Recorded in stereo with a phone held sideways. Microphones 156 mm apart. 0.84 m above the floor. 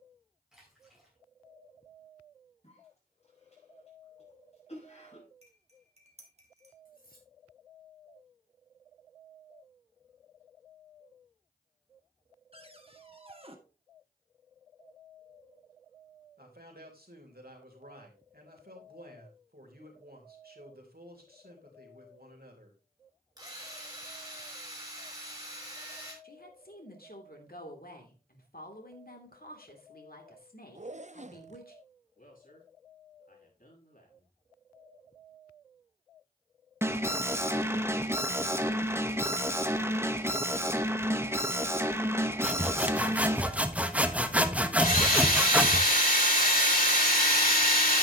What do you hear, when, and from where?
0.5 s a splash: 5° right (ahead or behind), 5.5 m
2.6 s a cough: 45° left (ahead or behind), 7 m
5.4 s cutlery clinking: 45° right (ahead or behind), 2.5 m
6.8 s cutlery clinking: 65° left (ahead or behind), 4 m
12.5 s a cupboard door: 35° right (ahead or behind), 1.5 m
16.4 s a man speaking: 80° right, 3.5 m
23.4 s a drill: 25° right (ahead or behind), 5 m
26.2 s a woman speaking: 75° left (ahead or behind), 3 m
30.8 s a zipper: 50° right (ahead or behind), 0.5 m
32.2 s a man speaking: 65° left (ahead or behind), 5 m
36.8 s an alarm: 15° right (ahead or behind), 1.1 m
42.4 s sawing: 10° right (ahead or behind), 1.1 m
44.8 s a drill: 65° left (ahead or behind), 6 m